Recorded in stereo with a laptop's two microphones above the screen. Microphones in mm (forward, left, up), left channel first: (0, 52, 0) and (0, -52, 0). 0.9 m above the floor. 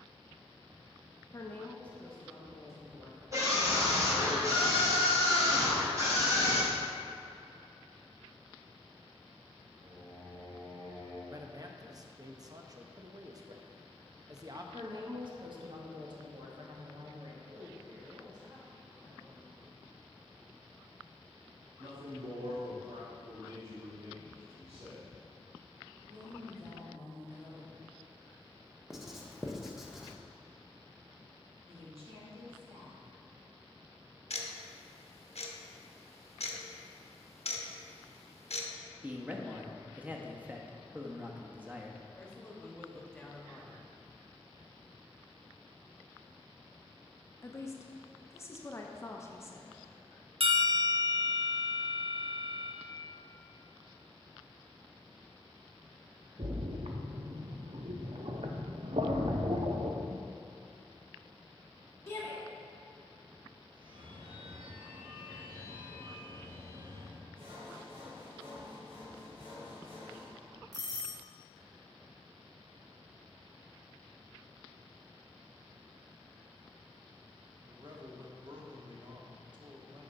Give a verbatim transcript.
Her name was listed on the bulletin board. Rhadamanthus bade Sancho put away his whip. As the opera name was posted on the bulletin board for having a long way. Nothing more or practical danger remains, he said. Rolling down on the road. The enchanted staff. Being red-wine, it had the effect Hurlim-Rockam desired. Ursula would look down upon her. At least, this is what I thought he said.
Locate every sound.
1.3 s a woman speaking: 25° left (ahead or behind), 0.8 m; by 3.2 s centre (ahead or behind), 2 m
3.3 s a scream: 30° right (ahead or behind), 2.5 m
9.8 s singing: 80° right, 2.0 m
11.3 s a man speaking: 35° right (ahead or behind), 0.6 m
14.7 s a woman speaking: 50° right (ahead or behind), 1.1 m
17.5 s a man speaking: 40° right (ahead or behind), 1.1 m
21.8 s a man speaking: 75° right (ahead or behind), 1.9 m
26.1 s a woman speaking: 20° right (ahead or behind), 3 m
28.9 s writing: 5° right (ahead or behind), 0.6 m
31.6 s a woman speaking: 65° right (ahead or behind), 1.8 m
34.3 s ticking: 80° left, 0.9 m
39.0 s a man speaking: 15° right (ahead or behind), 1.2 m
42.1 s a man speaking: 10° left (ahead or behind), 1.4 m
47.4 s a woman speaking: 25° left (ahead or behind), 0.7 m
50.4 s a bell: 70° right (ahead or behind), 1.1 m
56.4 s a splash: 65° right (ahead or behind), 0.5 m
62.1 s a shout: 25° left (ahead or behind), 1.9 m
63.7 s a phone ringing: 60° right (ahead or behind), 1.9 m
67.4 s sawing: 65° right (ahead or behind), 2.5 m
70.7 s a doorbell: 35° right (ahead or behind), 1.3 m
77.6 s a man speaking: 45° right (ahead or behind), 1.4 m